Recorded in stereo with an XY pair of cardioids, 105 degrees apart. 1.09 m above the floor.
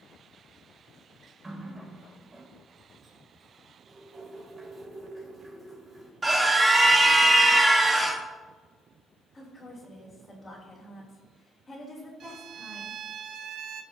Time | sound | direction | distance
1.4 | a running tap | 20° right | 3 m
6.2 | a scream | 20° right | 1.5 m
9.3 | a woman speaking | 20° left | 4 m
12.2 | a violin | 60° right | 0.8 m